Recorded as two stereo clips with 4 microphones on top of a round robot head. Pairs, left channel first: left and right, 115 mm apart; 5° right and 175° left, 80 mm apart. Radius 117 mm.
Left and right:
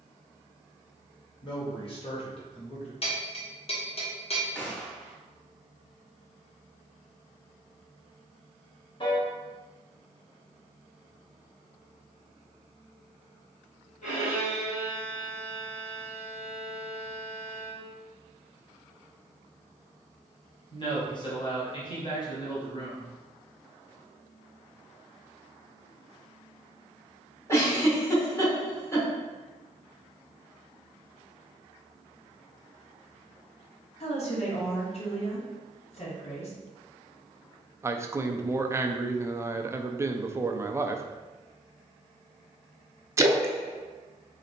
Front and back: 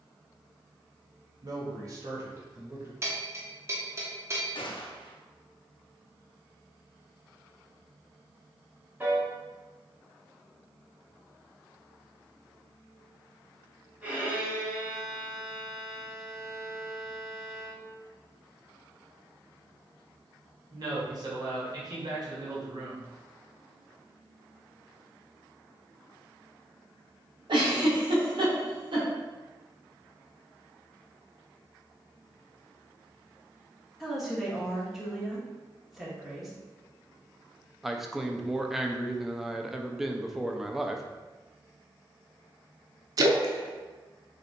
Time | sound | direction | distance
1.4 | a man speaking | 135° left | 1.8 m
3.0 | a bell | 120° left | 1.3 m
4.5 | a gunshot | 10° left | 0.8 m
9.0 | a piano | 115° left | 1.9 m
14.0 | a violin | 100° left | 1.9 m
20.7 | a man speaking | 140° left | 1.9 m
27.5 | a giggle | 155° left | 2 m
34.0 | a woman speaking | 85° left | 1.9 m
37.8 | a man speaking | 105° right | 0.6 m
43.2 | a splash | 150° right | 0.8 m